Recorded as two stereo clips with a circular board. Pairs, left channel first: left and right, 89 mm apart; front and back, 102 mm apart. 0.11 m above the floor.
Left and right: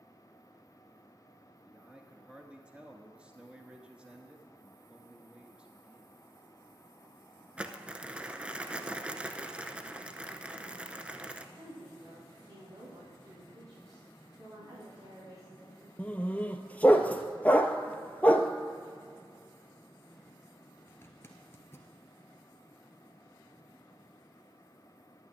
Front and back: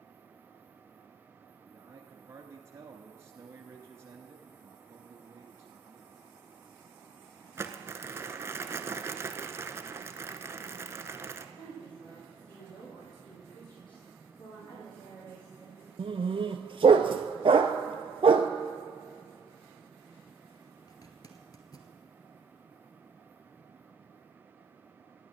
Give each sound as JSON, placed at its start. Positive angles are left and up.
{"t": 1.6, "sound": "a man speaking", "azimuth_deg": -155, "distance_m": 1.3}
{"t": 7.6, "sound": "crumpling", "azimuth_deg": -150, "distance_m": 0.7}
{"t": 11.6, "sound": "a woman speaking", "azimuth_deg": -40, "distance_m": 4.5}
{"t": 16.0, "sound": "a dog barking", "azimuth_deg": 160, "distance_m": 0.8}
{"t": 20.9, "sound": "a zipper", "azimuth_deg": 35, "distance_m": 1.4}